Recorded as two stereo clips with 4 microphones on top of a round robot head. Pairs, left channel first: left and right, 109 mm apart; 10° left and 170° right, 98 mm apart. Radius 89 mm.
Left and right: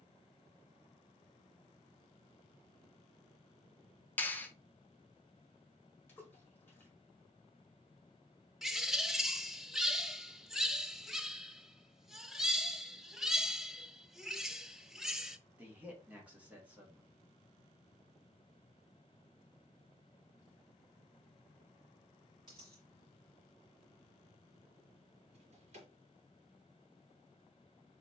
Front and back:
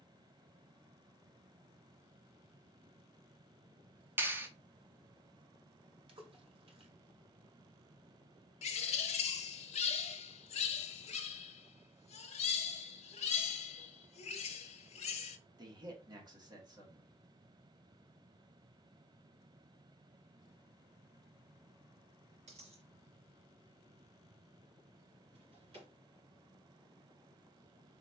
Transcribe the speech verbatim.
They hit Nexus at suddenly.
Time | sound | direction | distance
4.2 | a clap | 150° left | 1.0 m
6.1 | a splash | 165° left | 1.7 m
8.6 | a bird | 5° right | 0.6 m
15.6 | a man speaking | 160° right | 1.7 m
22.5 | a dropped coin | 150° right | 3.5 m
25.3 | a drawer | 120° right | 2.5 m